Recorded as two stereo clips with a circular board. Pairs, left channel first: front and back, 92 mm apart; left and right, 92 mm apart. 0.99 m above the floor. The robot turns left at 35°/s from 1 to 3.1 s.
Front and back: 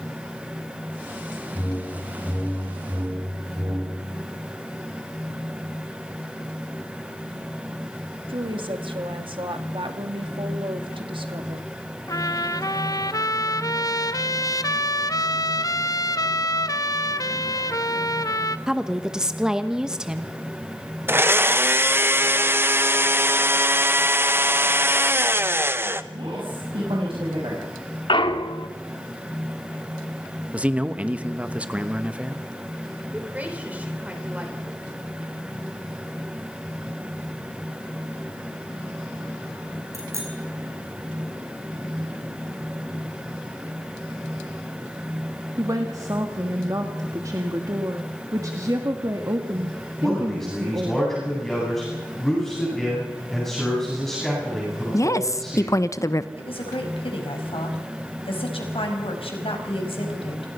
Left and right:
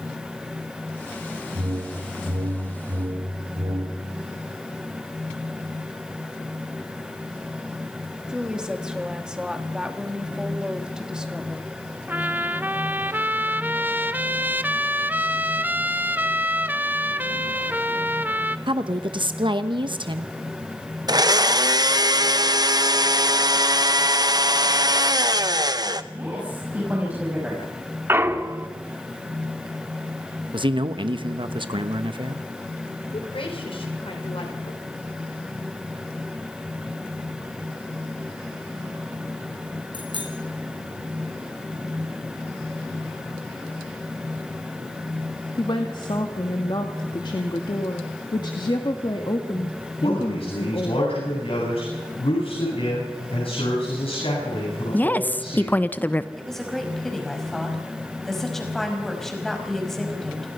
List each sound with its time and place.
1.5 s a whoosh: 65° right, 2.5 m; by 4.1 s 120° right, 2.5 m
8.3 s a woman speaking: 170° right, 2.5 m
12.1 s a trumpet: 25° right, 0.8 m
18.7 s a woman speaking: 100° right, 1.0 m
21.1 s a blender: 120° right, 0.8 m
26.1 s a woman speaking: 160° right, 5 m
28.1 s a clunk: 25° right, 1.3 m
30.5 s a man speaking: 105° right, 1.1 m
33.1 s a woman speaking: 105° left, 4.5 m
39.9 s a bicycle bell: 125° right, 5 m
45.6 s a woman speaking: 130° left, 1.6 m
50.0 s a man speaking: 85° left, 9 m
54.9 s a woman speaking: 30° left, 0.8 m
56.4 s a woman speaking: 5° left, 5 m